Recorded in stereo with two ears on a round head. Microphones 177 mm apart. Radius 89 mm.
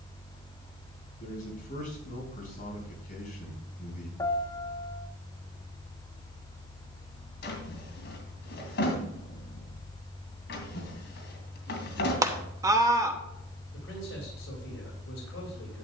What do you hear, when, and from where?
1.2 s a man speaking: 45° left (ahead or behind), 5 m
4.2 s a piano: 20° left (ahead or behind), 0.9 m
7.4 s a drawer: 60° left (ahead or behind), 2.5 m
12.2 s a scream: 20° right (ahead or behind), 1.0 m
13.7 s a man speaking: 70° left (ahead or behind), 3.5 m